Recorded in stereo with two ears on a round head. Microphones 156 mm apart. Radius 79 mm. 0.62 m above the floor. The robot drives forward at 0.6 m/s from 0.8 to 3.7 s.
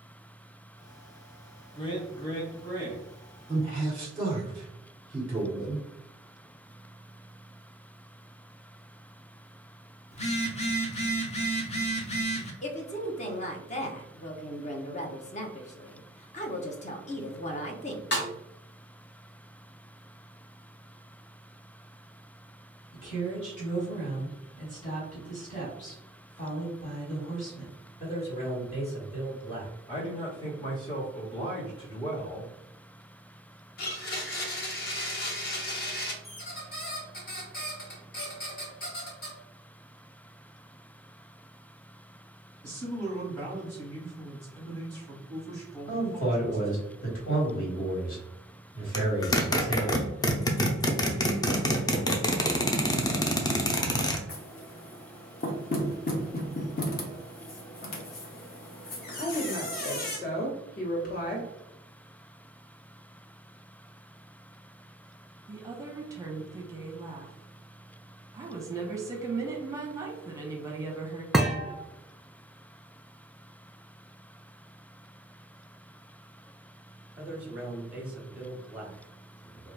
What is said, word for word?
Grant, Grant, Grant. I'm half starved, he told them. If it's anything like that, broke in Brenda rather snappishly, I will just tell Edith what I think. The carriage drove around and stopped at the steps, followed by the horsemen. Others around Mesa Bill Black. I do not think myself obliged to dwell. A similar unbalancing influence emanates from overstrong. Tom thought it was the Twombly boys, nefarious and terrible. He replied. The other returned with a gay laugh. I was never sick a minute in my life that anybody ever heard me. Others around Mesa Bill Black.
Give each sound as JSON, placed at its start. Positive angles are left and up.
{"t": 1.7, "sound": "a man speaking", "side_deg": 30, "distance_m": 0.8}
{"t": 3.5, "sound": "a man speaking", "side_deg": -20, "distance_m": 1.9}
{"t": 10.1, "sound": "a phone buzzing", "side_deg": 40, "distance_m": 0.6}
{"t": 12.6, "sound": "a woman speaking", "side_deg": 40, "distance_m": 0.7}
{"t": 18.1, "sound": "a snare drum", "side_deg": 70, "distance_m": 0.9}
{"t": 22.9, "sound": "a woman speaking", "side_deg": 35, "distance_m": 2.0}
{"t": 28.0, "sound": "a man speaking", "side_deg": 40, "distance_m": 1.4}
{"t": 29.9, "sound": "a man speaking", "side_deg": 30, "distance_m": 1.2}
{"t": 33.8, "sound": "a blender", "side_deg": 60, "distance_m": 0.7}
{"t": 36.2, "sound": "a squeak", "side_deg": 60, "distance_m": 1.6}
{"t": 42.6, "sound": "a man speaking", "side_deg": 15, "distance_m": 1.3}
{"t": 45.9, "sound": "a man speaking", "side_deg": 55, "distance_m": 1.6}
{"t": 48.9, "sound": "a zipper", "side_deg": 20, "distance_m": 0.5}
{"t": 54.3, "sound": "knocking", "side_deg": 55, "distance_m": 0.7}
{"t": 59.2, "sound": "a woman speaking", "side_deg": 55, "distance_m": 1.1}
{"t": 65.5, "sound": "a woman speaking", "side_deg": -15, "distance_m": 0.7}
{"t": 71.3, "sound": "a thud", "side_deg": 0, "distance_m": 0.6}
{"t": 77.2, "sound": "a man speaking", "side_deg": -10, "distance_m": 1.1}